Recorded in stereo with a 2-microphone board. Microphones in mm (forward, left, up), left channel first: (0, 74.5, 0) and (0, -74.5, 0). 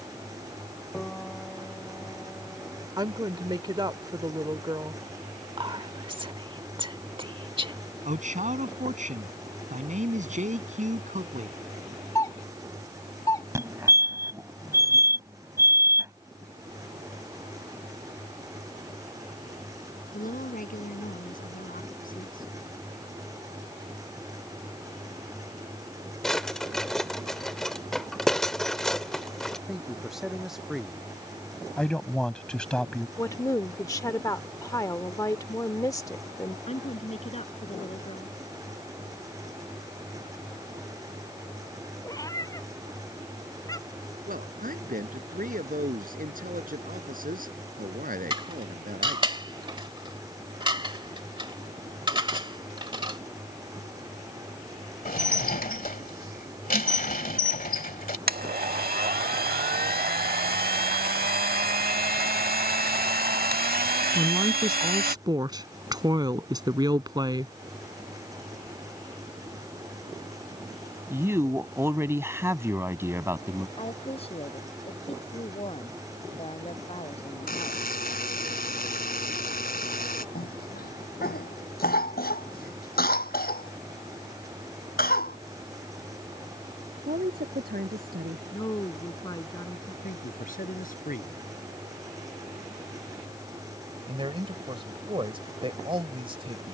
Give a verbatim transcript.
I'm going to make it up for the little girl. Are listening to D J. Oh, child of fortune, thy name is J Q Coakley. No regular numbers of emergencies. Thank you for setting us free. I don't want to stop you. What moon could shed about the pile a light more mystic than... I'm going to make it up for the little girl. Well, I've been to three of those intelligent offices. Or why are they calling them that? I... When life is all sport, toil is the real play. You already have your idea about the movie. I appreciate it. It keeps me warm while I live flowers in my house. Polly took the time to study. No, replied Johnny. Thank you for setting us free. In their intercourse with boys, they always take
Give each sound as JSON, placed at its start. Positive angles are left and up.
{"t": 0.9, "sound": "a piano", "side_deg": 10}
{"t": 3.0, "sound": "a woman speaking", "side_deg": -30}
{"t": 5.6, "sound": "whispering", "side_deg": -35}
{"t": 8.1, "sound": "a man speaking", "side_deg": -55}
{"t": 12.2, "sound": "a doorbell", "side_deg": 20}
{"t": 13.6, "sound": "a fire alarm", "side_deg": -20}
{"t": 20.1, "sound": "a woman speaking", "side_deg": 70}
{"t": 26.2, "sound": "a drawer", "side_deg": 5}
{"t": 29.7, "sound": "a man speaking", "side_deg": 0}
{"t": 31.8, "sound": "a man speaking", "side_deg": 5}
{"t": 33.2, "sound": "a woman speaking", "side_deg": 20}
{"t": 36.7, "sound": "a woman speaking", "side_deg": 45}
{"t": 42.0, "sound": "a cat meowing", "side_deg": 25}
{"t": 44.3, "sound": "a man speaking", "side_deg": -65}
{"t": 48.3, "sound": "dishes clattering", "side_deg": -30}
{"t": 55.0, "sound": "dishes clattering", "side_deg": 70}
{"t": 58.3, "sound": "a blender", "side_deg": -85}
{"t": 64.2, "sound": "a woman speaking", "side_deg": -25}
{"t": 71.1, "sound": "a woman speaking", "side_deg": -15}
{"t": 73.8, "sound": "a woman speaking", "side_deg": 40}
{"t": 77.5, "sound": "a buzzer", "side_deg": 75}
{"t": 80.3, "sound": "a cough", "side_deg": 80}
{"t": 87.1, "sound": "a woman speaking", "side_deg": -80}
{"t": 88.5, "sound": "a woman speaking", "side_deg": 25}
{"t": 90.0, "sound": "a man speaking", "side_deg": 65}
{"t": 94.1, "sound": "a man speaking", "side_deg": -35}